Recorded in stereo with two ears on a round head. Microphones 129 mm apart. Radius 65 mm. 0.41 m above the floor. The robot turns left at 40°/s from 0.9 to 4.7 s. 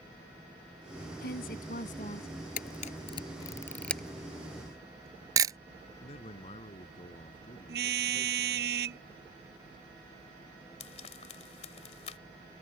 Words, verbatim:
Hence it was that. Then when Myra would go off duty,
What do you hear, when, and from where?
1.2 s a woman speaking: 85° left; by 2.3 s 45° left
2.6 s a camera shutter: 60° left (ahead or behind); by 5.6 s 25° right (ahead or behind)
6.0 s a man speaking: 40° left (ahead or behind)
7.7 s a car horn: 85° right
10.8 s frying: 50° left (ahead or behind)